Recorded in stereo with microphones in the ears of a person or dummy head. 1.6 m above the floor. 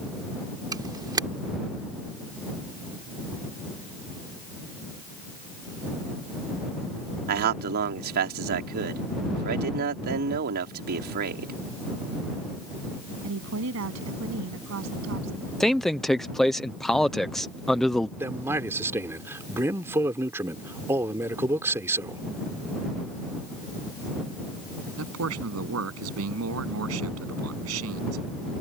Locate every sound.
0.7 s a camera shutter: 20° right (ahead or behind)
7.3 s a man speaking: 50° right (ahead or behind)
13.2 s a woman speaking: 70° right (ahead or behind)
15.6 s a man speaking: centre (ahead or behind)
18.2 s a man speaking: 15° right (ahead or behind)
25.0 s a man speaking: 80° right